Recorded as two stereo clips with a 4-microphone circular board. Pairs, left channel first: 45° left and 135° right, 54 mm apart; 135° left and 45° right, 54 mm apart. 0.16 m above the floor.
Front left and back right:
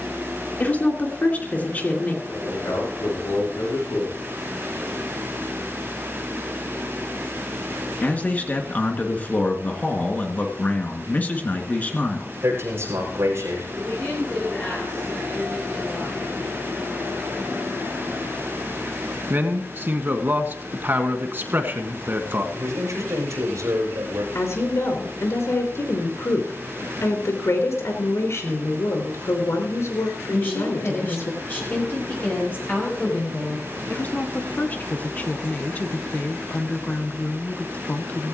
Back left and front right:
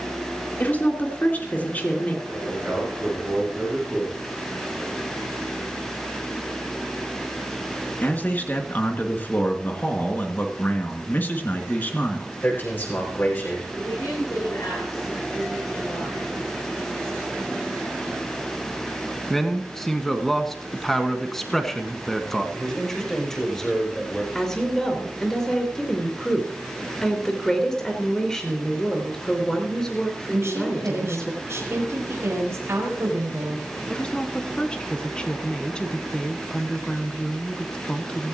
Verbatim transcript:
It was not the first visit she had made. As they stepped onto the floor of the hall and looked round, Missus Knightley smiled. Thirteen small glaciers. Men seem to have lost the power of expression of their thought. It is interesting to observe that what... As you know, and as I have given you proof, I have the greatest admiration in the world for one whose work for humanity has touched. She emptied the eggs out the window. It was not the first visit she had made to the big underground room with its vaulted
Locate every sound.
0.6 s a woman speaking: 90° left, 2.5 m
2.2 s a man speaking: 50° left, 9 m
8.0 s a man speaking: 95° left, 2.0 m
12.4 s a man speaking: 170° right, 7 m
13.7 s a woman speaking: 120° left, 10 m
19.3 s a man speaking: 145° right, 1.5 m
22.5 s a man speaking: 145° right, 5 m
24.4 s a woman speaking: 60° left, 3 m
30.3 s a woman speaking: 10° right, 4.5 m
33.9 s a woman speaking: 75° left, 1.2 m